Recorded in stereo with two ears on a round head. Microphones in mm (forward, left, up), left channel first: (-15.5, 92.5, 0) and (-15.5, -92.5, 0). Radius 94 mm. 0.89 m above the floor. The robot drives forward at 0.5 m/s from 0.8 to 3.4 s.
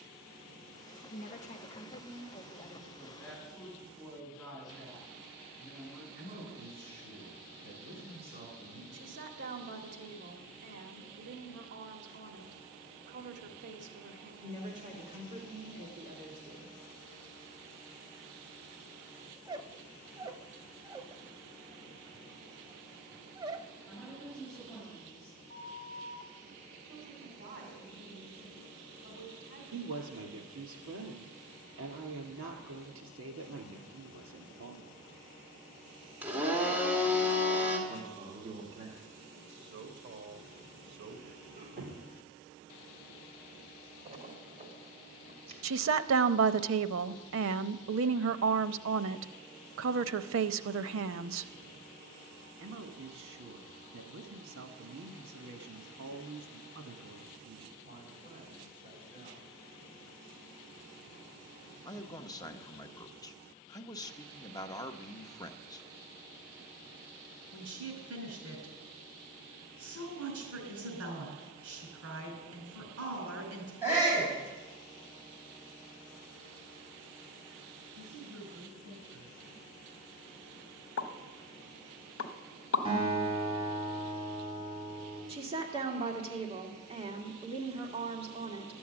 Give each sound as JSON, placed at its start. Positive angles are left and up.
{"t": 1.1, "sound": "a woman speaking", "side_deg": 40, "distance_m": 1.0}
{"t": 3.0, "sound": "a woman speaking", "side_deg": 5, "distance_m": 7.5}
{"t": 6.1, "sound": "a man speaking", "side_deg": -30, "distance_m": 7.5}
{"t": 8.9, "sound": "a woman speaking", "side_deg": -60, "distance_m": 2.0}
{"t": 14.4, "sound": "a woman speaking", "side_deg": -40, "distance_m": 2.5}
{"t": 19.4, "sound": "a squeak", "side_deg": -20, "distance_m": 0.9}
{"t": 23.9, "sound": "a woman speaking", "side_deg": 5, "distance_m": 6.0}
{"t": 25.5, "sound": "a flute", "side_deg": 30, "distance_m": 0.9}
{"t": 26.9, "sound": "a woman speaking", "side_deg": -45, "distance_m": 6.0}
{"t": 29.7, "sound": "a woman speaking", "side_deg": -75, "distance_m": 2.5}
{"t": 36.2, "sound": "a blender", "side_deg": -10, "distance_m": 2.0}
{"t": 37.9, "sound": "a man speaking", "side_deg": -30, "distance_m": 1.7}
{"t": 39.4, "sound": "a man speaking", "side_deg": -60, "distance_m": 1.5}
{"t": 41.5, "sound": "a squeak", "side_deg": -40, "distance_m": 4.5}
{"t": 44.0, "sound": "a splash", "side_deg": -35, "distance_m": 2.0}
{"t": 45.6, "sound": "a woman speaking", "side_deg": -65, "distance_m": 0.6}
{"t": 52.6, "sound": "a man speaking", "side_deg": -70, "distance_m": 1.5}
{"t": 57.8, "sound": "a man speaking", "side_deg": -35, "distance_m": 5.5}
{"t": 61.9, "sound": "a man speaking", "side_deg": 20, "distance_m": 0.7}
{"t": 67.5, "sound": "a woman speaking", "side_deg": -80, "distance_m": 4.5}
{"t": 73.8, "sound": "a shout", "side_deg": -10, "distance_m": 5.0}
{"t": 78.0, "sound": "a woman speaking", "side_deg": -70, "distance_m": 4.5}
{"t": 81.0, "sound": "a pop", "side_deg": 75, "distance_m": 0.9}
{"t": 82.8, "sound": "a guitar", "side_deg": -25, "distance_m": 8.0}
{"t": 85.3, "sound": "a woman speaking", "side_deg": -30, "distance_m": 2.0}